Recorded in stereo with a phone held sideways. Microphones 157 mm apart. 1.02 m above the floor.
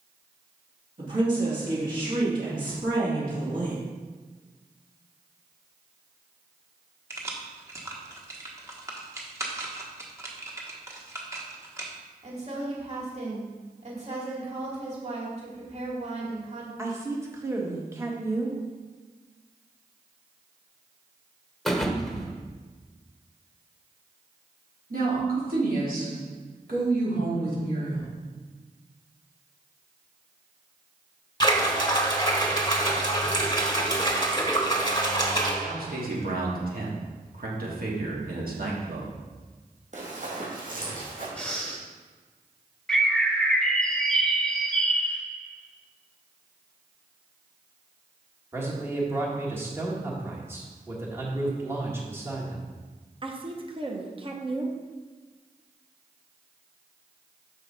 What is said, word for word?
The princess gave a shriek and sprang into the lake. And so he passed in, and Sazen called to his wife to prepare wine and cotton. I see it clearly, can't you? Now, Uncle Phineas, go you home with Muriel. Stacy Brown's tent crept a figure in its nightclothes. Presently it brought me to stone uprights with an unroofed lodge beside them. I see it clearly, can't you?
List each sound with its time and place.
1.0 s a woman speaking: 60° right (ahead or behind), 2.5 m
7.1 s keys jangling: 20° right (ahead or behind), 1.2 m
12.2 s a woman speaking: 45° right (ahead or behind), 2.5 m
16.8 s a woman speaking: 20° right (ahead or behind), 1.4 m
21.6 s a thud: centre (ahead or behind), 1.2 m
24.9 s a woman speaking: 65° right (ahead or behind), 3 m
31.4 s a splash: 25° left (ahead or behind), 1.2 m
35.6 s a man speaking: 70° right (ahead or behind), 1.8 m
39.9 s running footsteps: 50° right (ahead or behind), 2.5 m; by 41.3 s 65° right (ahead or behind), 3.5 m
41.4 s breathing: 10° left (ahead or behind), 1.8 m
42.9 s a bird: 5° left (ahead or behind), 0.7 m
48.5 s a man speaking: 15° right (ahead or behind), 1.8 m
53.2 s a woman speaking: 35° right (ahead or behind), 0.9 m